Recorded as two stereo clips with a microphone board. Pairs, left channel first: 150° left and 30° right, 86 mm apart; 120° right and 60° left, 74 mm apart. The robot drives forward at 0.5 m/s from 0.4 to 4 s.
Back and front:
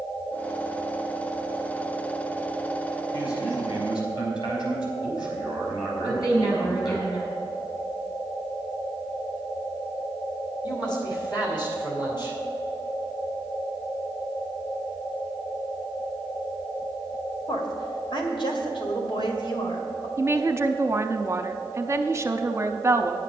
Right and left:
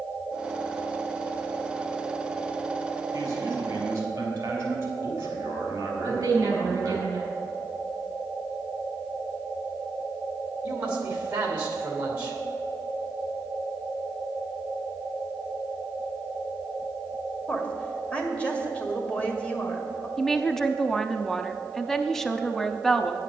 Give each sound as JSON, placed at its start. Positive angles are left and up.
{"t": 3.1, "sound": "a man speaking", "azimuth_deg": 105, "distance_m": 4.0}
{"t": 6.0, "sound": "a woman speaking", "azimuth_deg": 105, "distance_m": 4.5}
{"t": 10.6, "sound": "a man speaking", "azimuth_deg": 125, "distance_m": 2.5}
{"t": 17.5, "sound": "a woman speaking", "azimuth_deg": 165, "distance_m": 2.0}
{"t": 20.2, "sound": "a woman speaking", "azimuth_deg": -40, "distance_m": 0.6}